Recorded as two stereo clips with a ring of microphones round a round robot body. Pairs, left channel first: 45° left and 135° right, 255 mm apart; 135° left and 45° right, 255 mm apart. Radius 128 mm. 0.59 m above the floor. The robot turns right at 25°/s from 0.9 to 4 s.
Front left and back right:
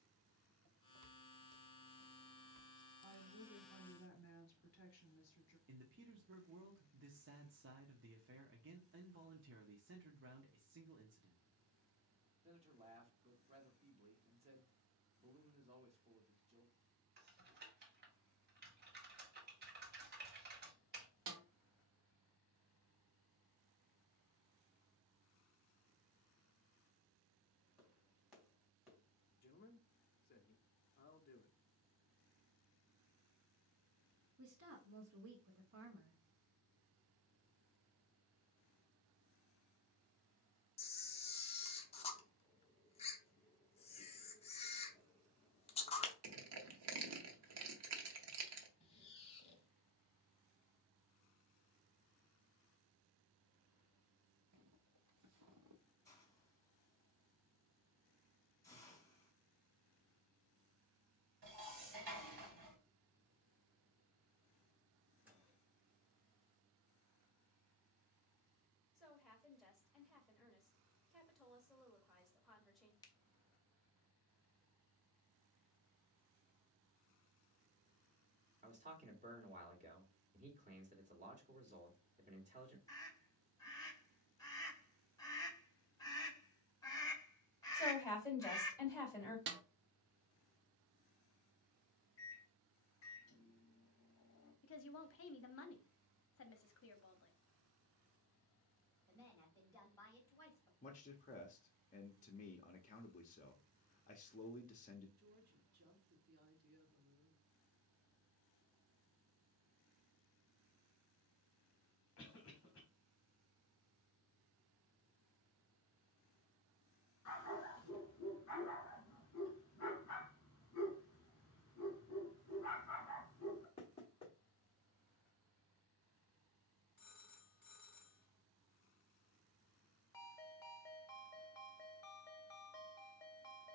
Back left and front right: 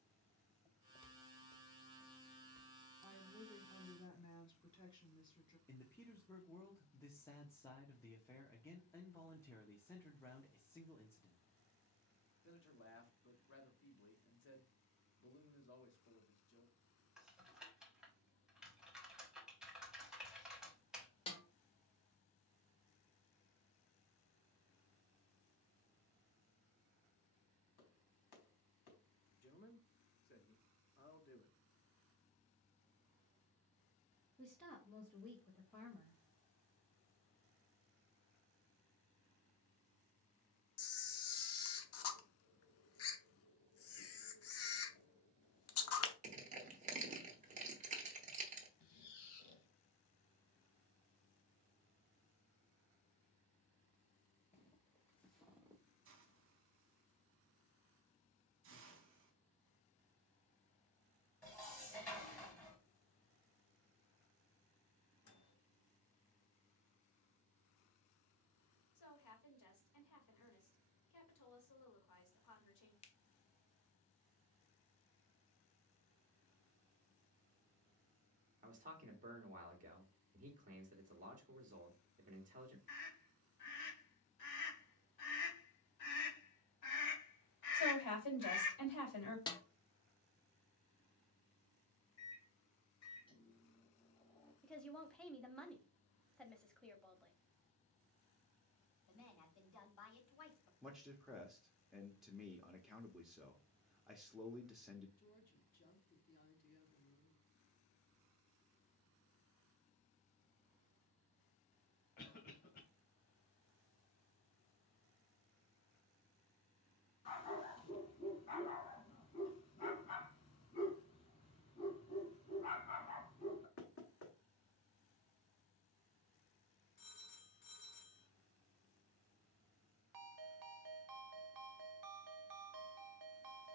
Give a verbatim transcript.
I'm living under that man's protection, Mister Dr- In the Petersburg world, this sad side of the affair again involuntarily centered round a single incident. Senator laughed, but rather feebly, and said, "Balloon is always full of its jilt." "Gentlemen," said he, "I'll do it." We stopped most a week with a farmer. So, half in jest and half in earnest, Capitola soliloquized upon her change. I was talking to Byrne a while ago, and he claims that it's a logical result if an intelligent... So, half in jest and half in earnest. "Because you won't pay me the money," said Missus Clear boldly. "The men have been done by it twice before." Much depressed, and to me unaccountably so, I slowly descended. Georgie jumped at the idea of a move.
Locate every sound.
0.7 s footsteps: 140° right, 1.3 m; by 2.7 s 175° right, 1.9 m
3.0 s a woman speaking: 50° left, 2 m; by 5.6 s 75° left, 2 m
5.7 s a man speaking: 150° right, 0.9 m
12.4 s a man speaking: 165° left, 1.6 m
17.2 s typing on a keyboard: 130° right, 1.3 m
21.3 s a snare drum: 155° right, 1.2 m
27.8 s a clap: 135° left, 2.5 m
29.4 s a man speaking: 90° left, 0.9 m
34.4 s a woman speaking: 140° right, 1.3 m
40.8 s a camera shutter: 110° left, 0.8 m
46.2 s crushing: 105° right, 1.1 m
48.8 s a squeak: 115° left, 1.2 m
54.5 s footsteps: 160° right, 1.4 m; by 55.8 s 120° right, 1.4 m
56.0 s a hiss: 30° right, 1.1 m
61.4 s dishes clattering: 140° right, 2.0 m
65.2 s a microwave: 140° left, 1.5 m
69.0 s a woman speaking: 135° left, 2 m
73.0 s a finger snap: 105° left, 0.7 m
78.6 s a man speaking: 90° right, 1.5 m
82.9 s a scream: 120° left, 3 m
87.7 s a woman speaking: 125° left, 3 m
89.5 s a snare drum: 155° right, 0.6 m
92.2 s a microwave: 65° left, 1.2 m
94.6 s a woman speaking: 50° left, 1.0 m
99.1 s a woman speaking: 125° left, 2.5 m
100.8 s a man speaking: 45° left, 0.8 m
105.2 s a woman speaking: straight behind, 1.4 m
112.2 s a cough: 80° left, 1.7 m
117.2 s a dog barking: 75° left, 1.7 m
123.8 s knocking: 110° left, 1.5 m
127.0 s a phone ringing: 130° left, 3 m
130.1 s a ringtone: 35° right, 0.7 m